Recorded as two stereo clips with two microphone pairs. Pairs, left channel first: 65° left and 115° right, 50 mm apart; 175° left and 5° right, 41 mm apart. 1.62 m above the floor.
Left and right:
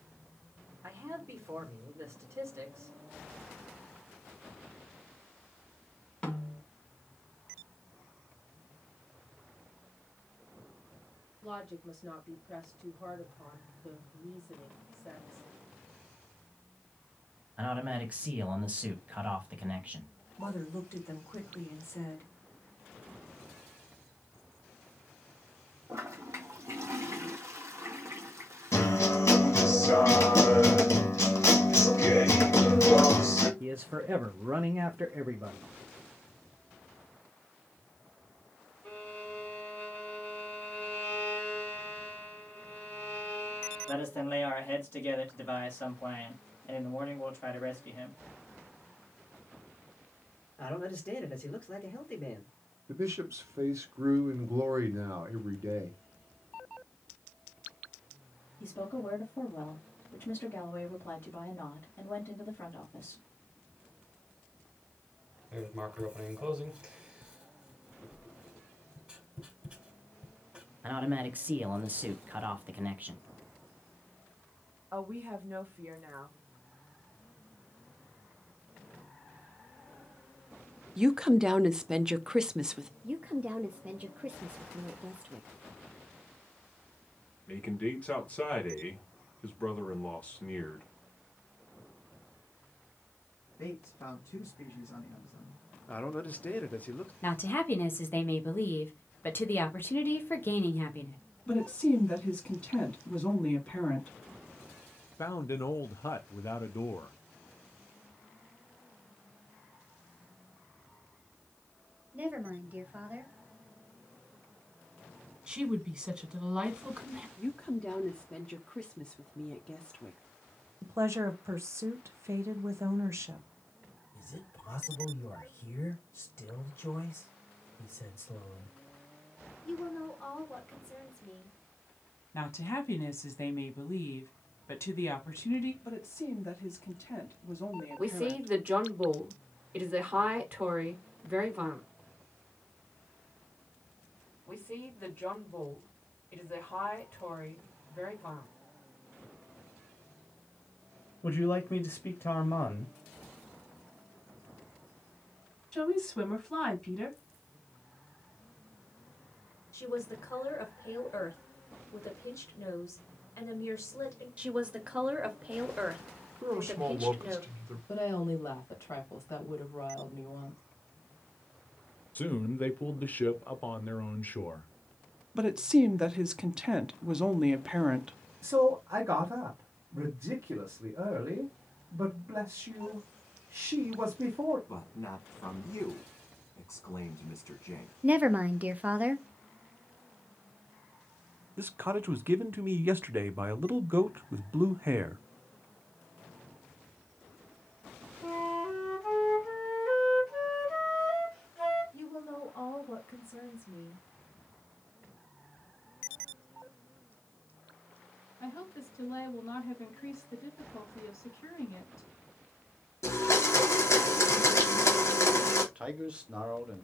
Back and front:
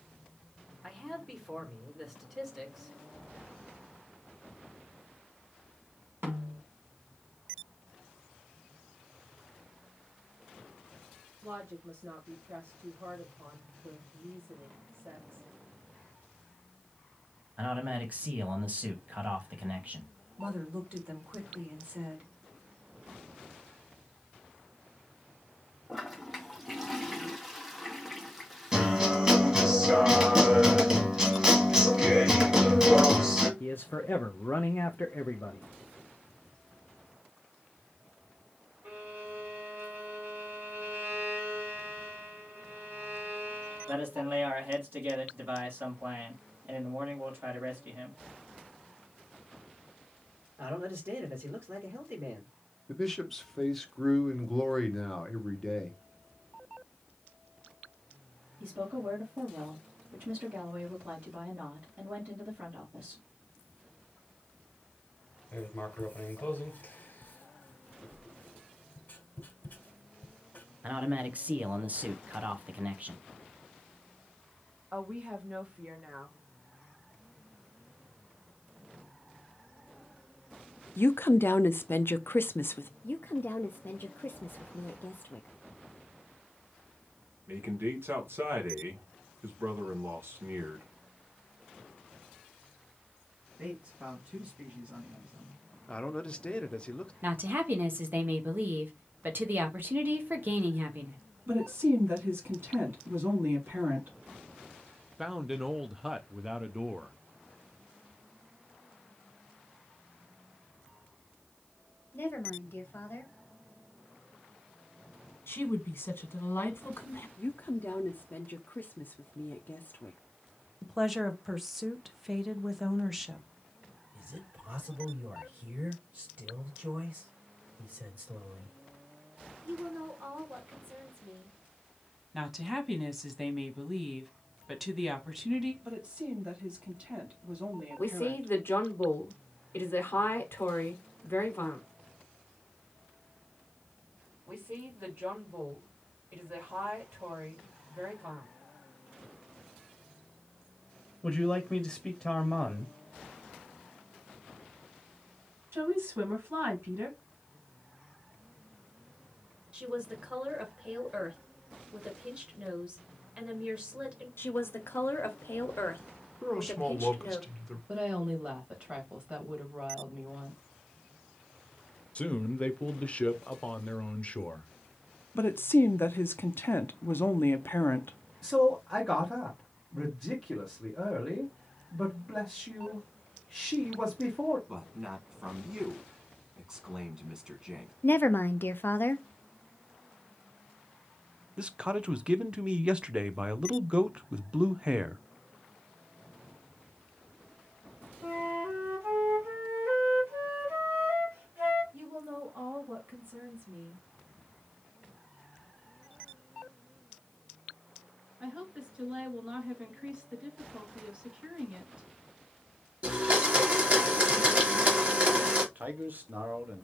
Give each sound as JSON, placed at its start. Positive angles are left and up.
{"t": 0.8, "sound": "a man speaking", "azimuth_deg": -90, "distance_m": 1.7}
{"t": 6.2, "sound": "a snare drum", "azimuth_deg": 0, "distance_m": 2.0}
{"t": 11.4, "sound": "a woman speaking", "azimuth_deg": -10, "distance_m": 2.0}
{"t": 17.6, "sound": "a man speaking", "azimuth_deg": -50, "distance_m": 1.7}
{"t": 20.4, "sound": "a woman speaking", "azimuth_deg": 40, "distance_m": 2.5}
{"t": 25.9, "sound": "a toilet flushing", "azimuth_deg": -90, "distance_m": 1.1}
{"t": 28.7, "sound": "a guitar", "azimuth_deg": 65, "distance_m": 1.9}
{"t": 33.6, "sound": "a man speaking", "azimuth_deg": -160, "distance_m": 0.6}
{"t": 38.8, "sound": "a violin", "azimuth_deg": 10, "distance_m": 3.0}
{"t": 43.9, "sound": "a man speaking", "azimuth_deg": 25, "distance_m": 3.0}
{"t": 50.6, "sound": "a man speaking", "azimuth_deg": 5, "distance_m": 2.5}
{"t": 52.9, "sound": "a man speaking", "azimuth_deg": -100, "distance_m": 1.2}
{"t": 58.6, "sound": "a woman speaking", "azimuth_deg": 20, "distance_m": 3.0}
{"t": 65.5, "sound": "writing", "azimuth_deg": 180, "distance_m": 1.8}
{"t": 70.8, "sound": "a man speaking", "azimuth_deg": -55, "distance_m": 0.9}
{"t": 74.9, "sound": "a woman speaking", "azimuth_deg": -65, "distance_m": 1.2}
{"t": 81.0, "sound": "a woman speaking", "azimuth_deg": 165, "distance_m": 0.6}
{"t": 83.0, "sound": "a woman speaking", "azimuth_deg": 180, "distance_m": 0.6}
{"t": 87.5, "sound": "a man speaking", "azimuth_deg": 5, "distance_m": 1.6}
{"t": 93.6, "sound": "a man speaking", "azimuth_deg": 60, "distance_m": 2.0}
{"t": 95.9, "sound": "a man speaking", "azimuth_deg": 115, "distance_m": 0.8}
{"t": 97.2, "sound": "a woman speaking", "azimuth_deg": 25, "distance_m": 1.2}
{"t": 101.5, "sound": "a woman speaking", "azimuth_deg": 5, "distance_m": 3.0}
{"t": 105.2, "sound": "a man speaking", "azimuth_deg": 75, "distance_m": 0.5}
{"t": 112.1, "sound": "a woman speaking", "azimuth_deg": -170, "distance_m": 1.4}
{"t": 115.5, "sound": "a woman speaking", "azimuth_deg": 180, "distance_m": 1.5}
{"t": 117.4, "sound": "a woman speaking", "azimuth_deg": 145, "distance_m": 0.6}
{"t": 120.8, "sound": "a woman speaking", "azimuth_deg": -90, "distance_m": 1.0}
{"t": 124.1, "sound": "a man speaking", "azimuth_deg": 35, "distance_m": 3.5}
{"t": 129.6, "sound": "a woman speaking", "azimuth_deg": -10, "distance_m": 1.9}
{"t": 132.3, "sound": "a woman speaking", "azimuth_deg": 80, "distance_m": 1.4}
{"t": 135.8, "sound": "a woman speaking", "azimuth_deg": 45, "distance_m": 3.0}
{"t": 138.0, "sound": "a woman speaking", "azimuth_deg": -170, "distance_m": 1.3}
{"t": 144.5, "sound": "a woman speaking", "azimuth_deg": 15, "distance_m": 3.5}
{"t": 151.2, "sound": "a man speaking", "azimuth_deg": 90, "distance_m": 1.0}
{"t": 155.7, "sound": "a woman speaking", "azimuth_deg": -10, "distance_m": 2.0}
{"t": 159.7, "sound": "a woman speaking", "azimuth_deg": 55, "distance_m": 1.8}
{"t": 164.4, "sound": "a woman speaking", "azimuth_deg": 180, "distance_m": 1.2}
{"t": 166.4, "sound": "a man speaking", "azimuth_deg": -100, "distance_m": 1.5}
{"t": 167.9, "sound": "a woman speaking", "azimuth_deg": 50, "distance_m": 2.5}
{"t": 172.2, "sound": "a man speaking", "azimuth_deg": 120, "distance_m": 0.8}
{"t": 175.3, "sound": "a woman speaking", "azimuth_deg": 170, "distance_m": 0.7}
{"t": 178.4, "sound": "a man speaking", "azimuth_deg": -100, "distance_m": 1.2}
{"t": 184.7, "sound": "a man speaking", "azimuth_deg": 65, "distance_m": 2.0}
{"t": 188.0, "sound": "a woman speaking", "azimuth_deg": -175, "distance_m": 0.6}
{"t": 191.6, "sound": "a man speaking", "azimuth_deg": -70, "distance_m": 0.6}
{"t": 198.2, "sound": "a flute", "azimuth_deg": -20, "distance_m": 1.7}
{"t": 201.9, "sound": "a woman speaking", "azimuth_deg": 25, "distance_m": 2.0}
{"t": 208.4, "sound": "a woman speaking", "azimuth_deg": 55, "distance_m": 2.5}
{"t": 213.0, "sound": "a blender", "azimuth_deg": 50, "distance_m": 1.4}
{"t": 215.8, "sound": "a man speaking", "azimuth_deg": -45, "distance_m": 1.1}